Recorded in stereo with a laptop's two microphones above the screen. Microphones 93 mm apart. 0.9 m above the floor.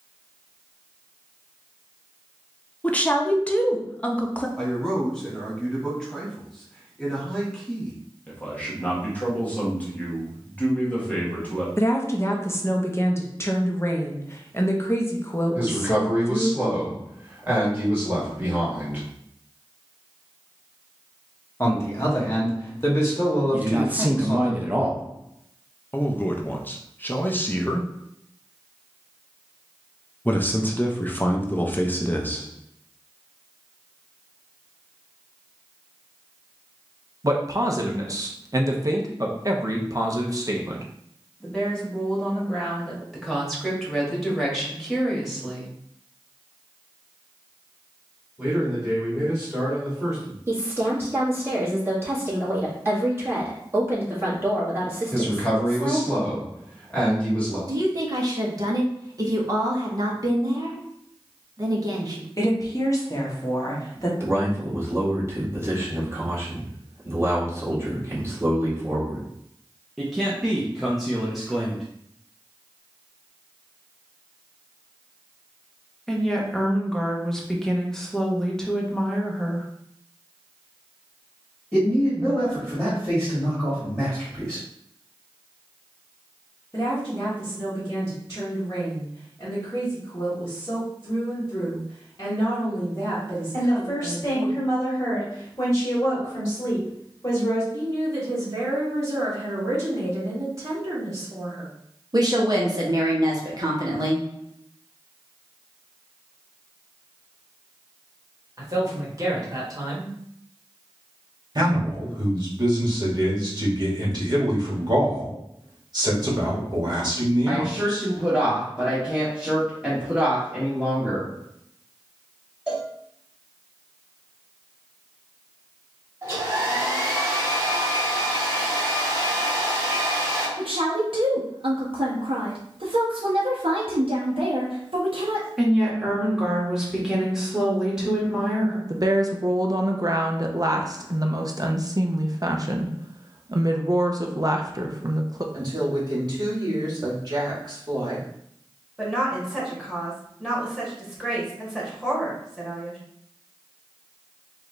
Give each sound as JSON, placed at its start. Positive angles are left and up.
{"t": 2.8, "sound": "a woman speaking", "side_deg": 15, "distance_m": 0.8}
{"t": 4.6, "sound": "a man speaking", "side_deg": 5, "distance_m": 1.7}
{"t": 8.3, "sound": "a man speaking", "side_deg": 15, "distance_m": 1.1}
{"t": 11.8, "sound": "a woman speaking", "side_deg": 30, "distance_m": 0.6}
{"t": 15.6, "sound": "a man speaking", "side_deg": -20, "distance_m": 1.6}
{"t": 21.6, "sound": "a man speaking", "side_deg": 30, "distance_m": 1.1}
{"t": 23.5, "sound": "a man speaking", "side_deg": -20, "distance_m": 0.6}
{"t": 25.9, "sound": "a man speaking", "side_deg": 20, "distance_m": 0.5}
{"t": 30.2, "sound": "a man speaking", "side_deg": 20, "distance_m": 0.5}
{"t": 37.2, "sound": "a man speaking", "side_deg": -40, "distance_m": 0.9}
{"t": 41.4, "sound": "a woman speaking", "side_deg": 10, "distance_m": 1.5}
{"t": 43.1, "sound": "a woman speaking", "side_deg": 0, "distance_m": 1.7}
{"t": 48.4, "sound": "a man speaking", "side_deg": -10, "distance_m": 1.7}
{"t": 50.5, "sound": "a woman speaking", "side_deg": -25, "distance_m": 1.9}
{"t": 55.1, "sound": "a man speaking", "side_deg": 15, "distance_m": 1.7}
{"t": 57.7, "sound": "a woman speaking", "side_deg": -40, "distance_m": 1.1}
{"t": 62.4, "sound": "a woman speaking", "side_deg": 40, "distance_m": 1.0}
{"t": 64.2, "sound": "a man speaking", "side_deg": -30, "distance_m": 1.9}
{"t": 70.0, "sound": "a man speaking", "side_deg": 0, "distance_m": 0.5}
{"t": 76.1, "sound": "a woman speaking", "side_deg": 5, "distance_m": 0.7}
{"t": 81.7, "sound": "a man speaking", "side_deg": 5, "distance_m": 1.8}
{"t": 86.7, "sound": "a woman speaking", "side_deg": 30, "distance_m": 1.3}
{"t": 93.5, "sound": "a woman speaking", "side_deg": 35, "distance_m": 1.7}
{"t": 97.7, "sound": "a woman speaking", "side_deg": -35, "distance_m": 2.0}
{"t": 102.1, "sound": "a woman speaking", "side_deg": -45, "distance_m": 0.9}
{"t": 108.6, "sound": "a man speaking", "side_deg": -40, "distance_m": 1.3}
{"t": 111.5, "sound": "a man speaking", "side_deg": -45, "distance_m": 1.8}
{"t": 117.5, "sound": "a woman speaking", "side_deg": -10, "distance_m": 1.5}
{"t": 122.7, "sound": "a cowbell", "side_deg": -10, "distance_m": 2.5}
{"t": 126.2, "sound": "a hair dryer", "side_deg": -35, "distance_m": 2.0}
{"t": 130.6, "sound": "a woman speaking", "side_deg": -75, "distance_m": 0.8}
{"t": 135.6, "sound": "a woman speaking", "side_deg": -5, "distance_m": 1.6}
{"t": 138.9, "sound": "a woman speaking", "side_deg": -40, "distance_m": 0.6}
{"t": 145.5, "sound": "a woman speaking", "side_deg": -45, "distance_m": 1.7}
{"t": 149.0, "sound": "a woman speaking", "side_deg": -5, "distance_m": 2.0}